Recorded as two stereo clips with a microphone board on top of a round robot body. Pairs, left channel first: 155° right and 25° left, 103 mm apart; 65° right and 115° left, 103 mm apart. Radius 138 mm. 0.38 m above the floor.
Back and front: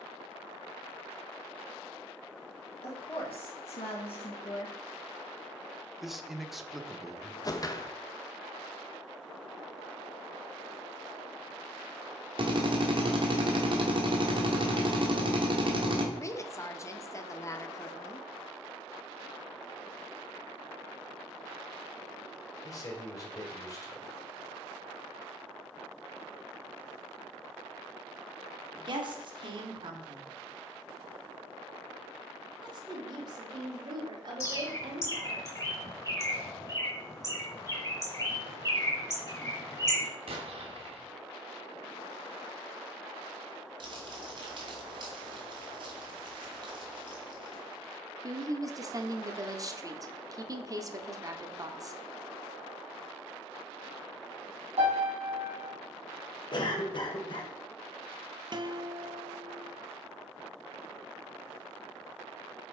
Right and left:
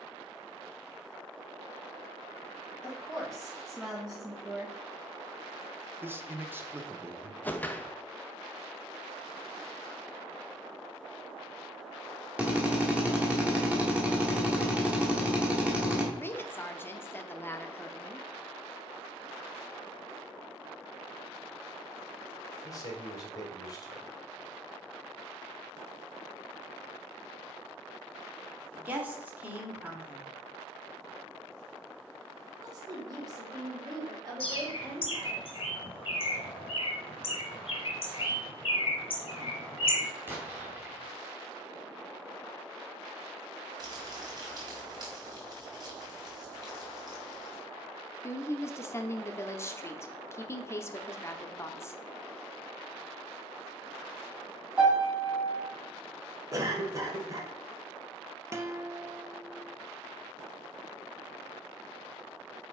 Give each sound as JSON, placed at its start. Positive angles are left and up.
{"t": 2.8, "sound": "a woman speaking", "azimuth_deg": -155, "distance_m": 3.5}
{"t": 6.0, "sound": "a man speaking", "azimuth_deg": 105, "distance_m": 0.9}
{"t": 7.4, "sound": "a whoosh", "azimuth_deg": -135, "distance_m": 0.9}
{"t": 12.4, "sound": "a drill", "azimuth_deg": 40, "distance_m": 1.7}
{"t": 16.1, "sound": "a woman speaking", "azimuth_deg": -120, "distance_m": 0.9}
{"t": 22.6, "sound": "a man speaking", "azimuth_deg": -110, "distance_m": 2.0}
{"t": 28.8, "sound": "a woman speaking", "azimuth_deg": 45, "distance_m": 1.7}
{"t": 32.6, "sound": "a woman speaking", "azimuth_deg": 65, "distance_m": 2.5}
{"t": 34.4, "sound": "a bird", "azimuth_deg": -100, "distance_m": 1.8}
{"t": 40.3, "sound": "an explosion", "azimuth_deg": 45, "distance_m": 2.0}
{"t": 43.8, "sound": "crumpling", "azimuth_deg": 65, "distance_m": 2.0}
{"t": 48.2, "sound": "a woman speaking", "azimuth_deg": -15, "distance_m": 1.0}
{"t": 54.8, "sound": "a piano", "azimuth_deg": 40, "distance_m": 3.5}
{"t": 56.5, "sound": "a cough", "azimuth_deg": 170, "distance_m": 1.7}
{"t": 58.5, "sound": "a guitar", "azimuth_deg": 55, "distance_m": 0.7}